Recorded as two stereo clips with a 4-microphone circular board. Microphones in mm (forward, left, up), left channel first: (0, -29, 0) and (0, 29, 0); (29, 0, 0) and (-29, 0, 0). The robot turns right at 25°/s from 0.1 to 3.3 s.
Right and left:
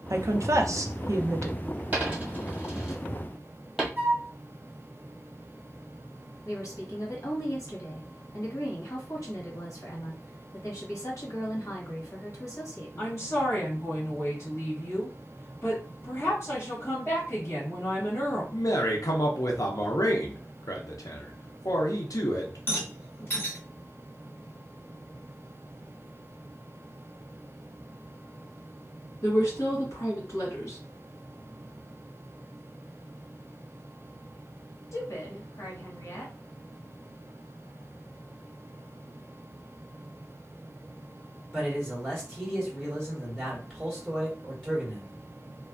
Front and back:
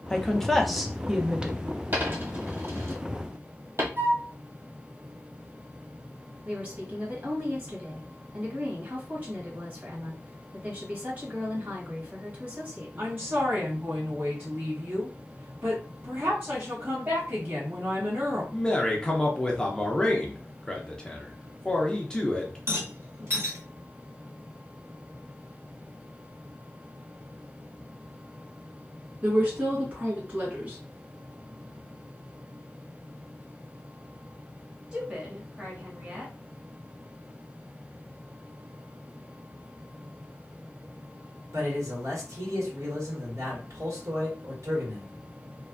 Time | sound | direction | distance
0.1 | a woman speaking | 75° left | 0.5 m
1.9 | a dropped coin | 140° left | 1.6 m
4.0 | a flute | 145° left | 1.3 m
6.5 | a woman speaking | 125° right | 1.6 m
13.0 | a woman speaking | 125° right | 1.7 m
18.5 | a man speaking | 75° right | 0.5 m
22.7 | a rattle | 140° right | 2 m
29.2 | a woman speaking | 120° right | 1.6 m
34.9 | a woman speaking | 110° right | 1.2 m
41.5 | a man speaking | 165° right | 1.6 m